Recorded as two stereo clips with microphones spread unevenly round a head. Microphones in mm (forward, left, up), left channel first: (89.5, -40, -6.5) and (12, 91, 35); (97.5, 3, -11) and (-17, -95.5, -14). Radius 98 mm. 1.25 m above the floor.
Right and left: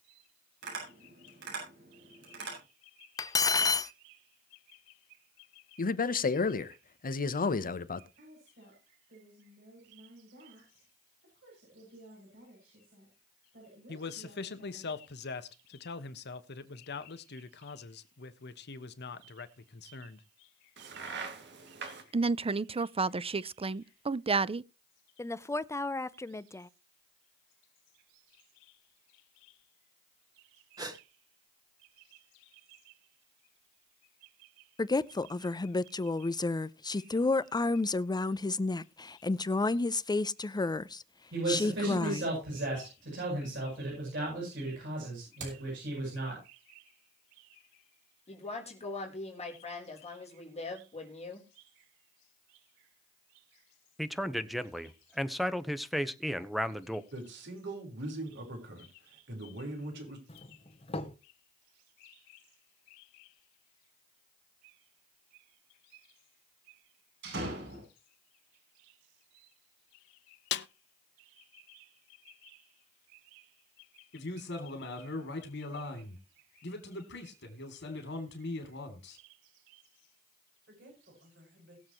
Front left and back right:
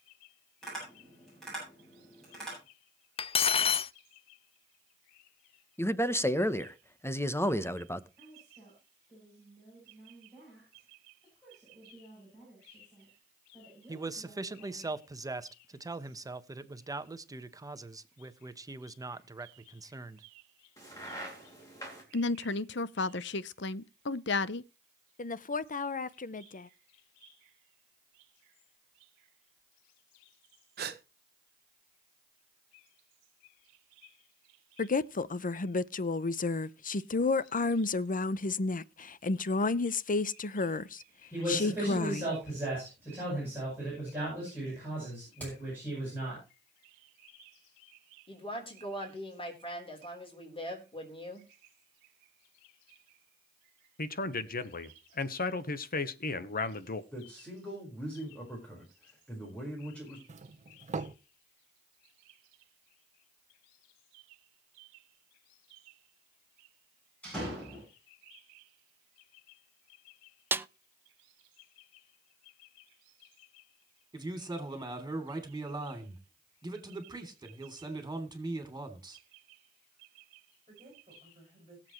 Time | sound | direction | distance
0.6 | tapping | 130° left | 8 m
3.2 | cutlery clinking | 15° left | 0.5 m
5.8 | a man speaking | 35° right | 1.0 m
8.2 | a woman speaking | 130° left | 9 m
13.9 | a man speaking | 70° right | 1.2 m
20.8 | a crack | 115° left | 2.5 m
22.1 | a woman speaking | 65° left | 0.6 m
25.2 | a woman speaking | 10° left | 0.8 m
30.8 | a gasp | 165° right | 1.2 m
34.8 | a woman speaking | 5° left | 0.7 m
41.3 | a man speaking | 140° left | 9 m
45.4 | hammering | 125° left | 5.5 m
48.3 | a woman speaking | 15° right | 4 m
54.0 | a man speaking | 25° left | 1.1 m
57.1 | a man speaking | 125° left | 5 m
60.3 | a doorbell | 105° right | 1.0 m
67.2 | a door slam | 125° left | 9.5 m
70.5 | a snare drum | 60° right | 0.7 m
74.1 | a man speaking | 70° right | 3 m
80.7 | a woman speaking | 155° left | 6.5 m